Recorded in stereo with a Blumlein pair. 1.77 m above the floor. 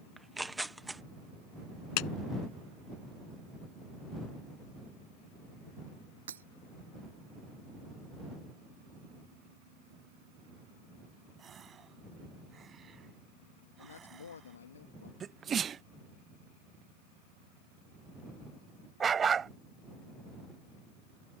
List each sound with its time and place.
0.2 s tearing paper: 5° right
2.0 s a clap: 45° left
6.3 s breaking glass: 65° right
11.4 s a gasp: 20° right
13.8 s a man speaking: 70° left
15.2 s a sneeze: 20° right
19.0 s a dog barking: 20° right